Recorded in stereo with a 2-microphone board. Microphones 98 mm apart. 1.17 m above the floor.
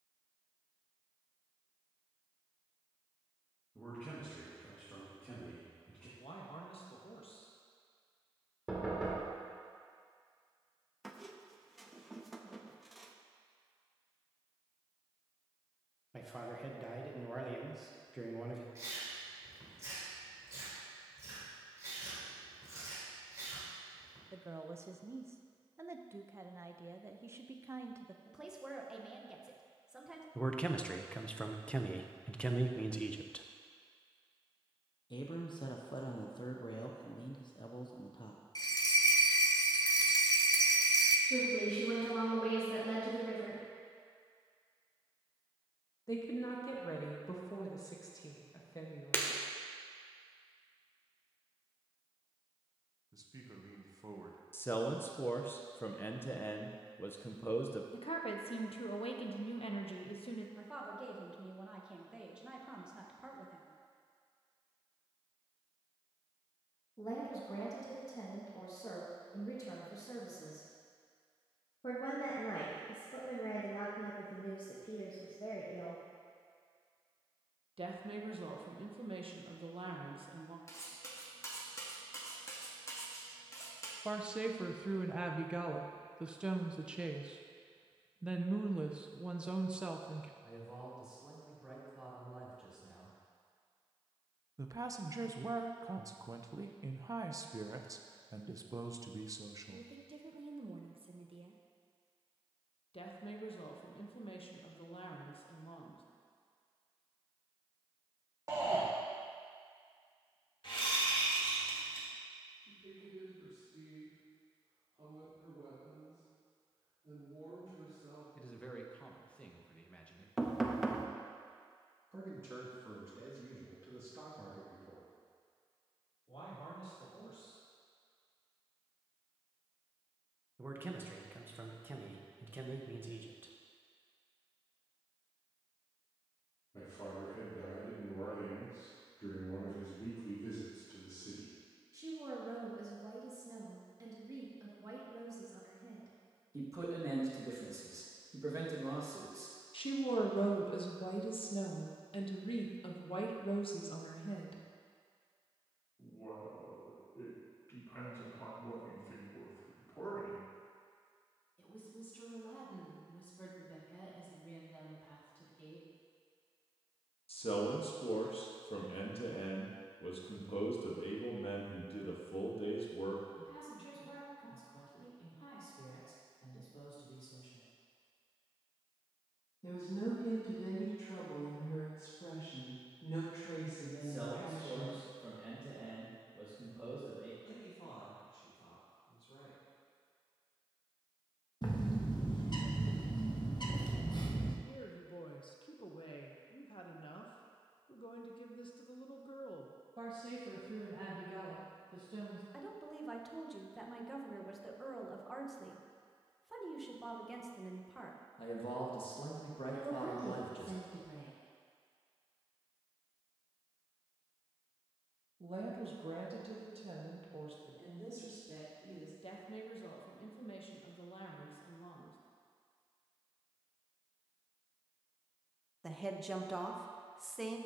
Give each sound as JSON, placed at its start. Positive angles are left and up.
{"t": 3.8, "sound": "a man speaking", "side_deg": 15, "distance_m": 1.7}
{"t": 6.2, "sound": "a man speaking", "side_deg": 75, "distance_m": 1.2}
{"t": 8.7, "sound": "knocking", "side_deg": -5, "distance_m": 2.5}
{"t": 11.0, "sound": "a squeak", "side_deg": 0, "distance_m": 0.6}
{"t": 16.1, "sound": "a man speaking", "side_deg": -5, "distance_m": 0.8}
{"t": 18.8, "sound": "chewing", "side_deg": -35, "distance_m": 3.5}
{"t": 24.3, "sound": "a woman speaking", "side_deg": -25, "distance_m": 0.6}
{"t": 28.2, "sound": "a woman speaking", "side_deg": -5, "distance_m": 0.9}
{"t": 30.4, "sound": "a man speaking", "side_deg": 10, "distance_m": 0.5}
{"t": 35.1, "sound": "a man speaking", "side_deg": 50, "distance_m": 0.5}
{"t": 38.5, "sound": "a bell", "side_deg": 40, "distance_m": 0.7}
{"t": 41.3, "sound": "a woman speaking", "side_deg": 15, "distance_m": 1.8}
{"t": 46.1, "sound": "a woman speaking", "side_deg": 35, "distance_m": 1.1}
{"t": 49.1, "sound": "breaking glass", "side_deg": 25, "distance_m": 1.0}
{"t": 53.1, "sound": "a man speaking", "side_deg": -40, "distance_m": 0.8}
{"t": 54.5, "sound": "a man speaking", "side_deg": 20, "distance_m": 0.6}
{"t": 57.9, "sound": "a woman speaking", "side_deg": 80, "distance_m": 0.7}
{"t": 60.6, "sound": "a woman speaking", "side_deg": -10, "distance_m": 1.1}
{"t": 67.0, "sound": "a woman speaking", "side_deg": 35, "distance_m": 1.7}
{"t": 71.8, "sound": "a woman speaking", "side_deg": 55, "distance_m": 1.1}
{"t": 77.8, "sound": "a woman speaking", "side_deg": -70, "distance_m": 1.0}
{"t": 80.7, "sound": "cutlery clinking", "side_deg": 30, "distance_m": 1.0}
{"t": 84.0, "sound": "a woman speaking", "side_deg": -10, "distance_m": 0.6}
{"t": 90.4, "sound": "a man speaking", "side_deg": -10, "distance_m": 2.5}
{"t": 94.6, "sound": "a woman speaking", "side_deg": -35, "distance_m": 0.6}
{"t": 99.7, "sound": "a woman speaking", "side_deg": -70, "distance_m": 0.8}
{"t": 102.9, "sound": "a woman speaking", "side_deg": 70, "distance_m": 0.9}
{"t": 108.5, "sound": "a shout", "side_deg": -30, "distance_m": 0.9}
{"t": 110.6, "sound": "a whoosh", "side_deg": 60, "distance_m": 2.0}
{"t": 112.6, "sound": "a woman speaking", "side_deg": -80, "distance_m": 3.5}
{"t": 118.3, "sound": "a man speaking", "side_deg": 10, "distance_m": 0.9}
{"t": 120.4, "sound": "knocking", "side_deg": 0, "distance_m": 0.7}
{"t": 122.1, "sound": "a man speaking", "side_deg": -25, "distance_m": 1.8}
{"t": 126.3, "sound": "a man speaking", "side_deg": 70, "distance_m": 3.0}
{"t": 130.6, "sound": "a man speaking", "side_deg": -20, "distance_m": 0.9}
{"t": 136.7, "sound": "a man speaking", "side_deg": 35, "distance_m": 3.0}
{"t": 141.9, "sound": "a woman speaking", "side_deg": -35, "distance_m": 1.9}
{"t": 146.5, "sound": "a man speaking", "side_deg": -30, "distance_m": 1.7}
{"t": 149.7, "sound": "a woman speaking", "side_deg": 65, "distance_m": 0.9}
{"t": 156.0, "sound": "a man speaking", "side_deg": 30, "distance_m": 3.0}
{"t": 161.6, "sound": "a woman speaking", "side_deg": 20, "distance_m": 1.8}
{"t": 167.3, "sound": "a man speaking", "side_deg": 80, "distance_m": 1.2}
{"t": 173.3, "sound": "a woman speaking", "side_deg": 85, "distance_m": 3.5}
{"t": 179.6, "sound": "a woman speaking", "side_deg": 55, "distance_m": 2.0}
{"t": 184.0, "sound": "a man speaking", "side_deg": -15, "distance_m": 1.5}
{"t": 187.4, "sound": "a man speaking", "side_deg": 85, "distance_m": 3.0}
{"t": 191.6, "sound": "a bird", "side_deg": 50, "distance_m": 0.7}
{"t": 194.7, "sound": "a woman speaking", "side_deg": 60, "distance_m": 0.6}
{"t": 200.0, "sound": "a woman speaking", "side_deg": -55, "distance_m": 1.4}
{"t": 202.5, "sound": "a woman speaking", "side_deg": 0, "distance_m": 1.0}
{"t": 208.4, "sound": "a man speaking", "side_deg": 70, "distance_m": 1.3}
{"t": 209.7, "sound": "a woman speaking", "side_deg": -35, "distance_m": 1.1}
{"t": 215.4, "sound": "a woman speaking", "side_deg": -80, "distance_m": 1.4}
{"t": 217.7, "sound": "a woman speaking", "side_deg": -35, "distance_m": 3.5}
{"t": 219.2, "sound": "a woman speaking", "side_deg": 75, "distance_m": 1.1}
{"t": 225.8, "sound": "a woman speaking", "side_deg": 0, "distance_m": 0.8}